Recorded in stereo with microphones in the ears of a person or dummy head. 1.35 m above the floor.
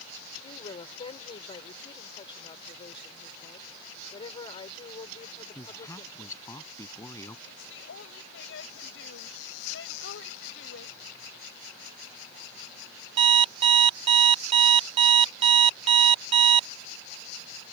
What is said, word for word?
"You will offend me by repeating such an observation," he said. "Whatever I do will be for the public." His hat was off before he opened. The only thing I can do. I'm going to do it.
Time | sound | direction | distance
0.4 | a woman speaking | 30° left (ahead or behind) | ?
5.5 | a man speaking | 20° left (ahead or behind) | ?
7.5 | a woman speaking | 80° left | ?
13.2 | an alarm clock | 35° right (ahead or behind) | ?